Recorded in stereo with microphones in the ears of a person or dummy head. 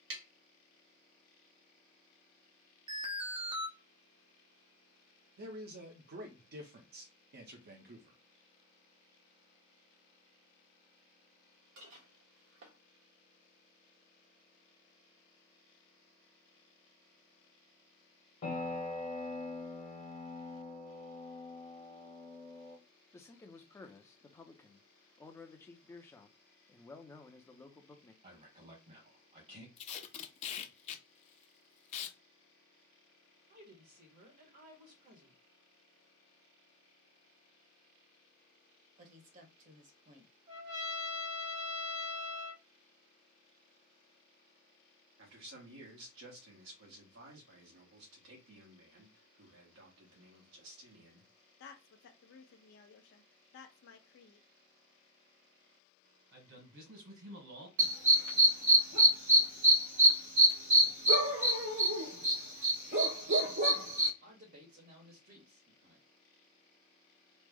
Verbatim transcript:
There is a great difference, answered Vancouver. The second was Purvis, the publican, owner of the chief beer shop, and well known as the local bookmaker. I recollect now. I can't... I didn't see her, and I was present. But he stuck to his point. After some years, Justinus was advised by his nobles to take the young man, who had adopted the name of Justinian. That's what's at the root of me, Alyosha. That's my creed. I've done business with him a lot. Our debates are now in the streets, he cried.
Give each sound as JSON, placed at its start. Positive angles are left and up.
{"t": 0.1, "sound": "tapping", "side_deg": -65, "distance_m": 0.9}
{"t": 2.9, "sound": "an alarm", "side_deg": -25, "distance_m": 0.7}
{"t": 5.4, "sound": "a man speaking", "side_deg": -50, "distance_m": 0.7}
{"t": 11.8, "sound": "dishes clattering", "side_deg": -65, "distance_m": 1.2}
{"t": 18.4, "sound": "a piano", "side_deg": 45, "distance_m": 1.0}
{"t": 23.1, "sound": "a man speaking", "side_deg": 15, "distance_m": 0.5}
{"t": 28.2, "sound": "a man speaking", "side_deg": -40, "distance_m": 1.2}
{"t": 29.8, "sound": "tape being pulled", "side_deg": 40, "distance_m": 0.6}
{"t": 33.5, "sound": "a woman speaking", "side_deg": -45, "distance_m": 1.0}
{"t": 39.0, "sound": "a woman speaking", "side_deg": -45, "distance_m": 0.9}
{"t": 40.5, "sound": "a trumpet", "side_deg": -60, "distance_m": 1.5}
{"t": 45.2, "sound": "a man speaking", "side_deg": -75, "distance_m": 1.2}
{"t": 51.6, "sound": "a woman speaking", "side_deg": 60, "distance_m": 0.7}
{"t": 56.3, "sound": "a man speaking", "side_deg": -70, "distance_m": 1.7}
{"t": 57.8, "sound": "a dog barking", "side_deg": -60, "distance_m": 1.5}
{"t": 64.2, "sound": "a man speaking", "side_deg": -55, "distance_m": 1.3}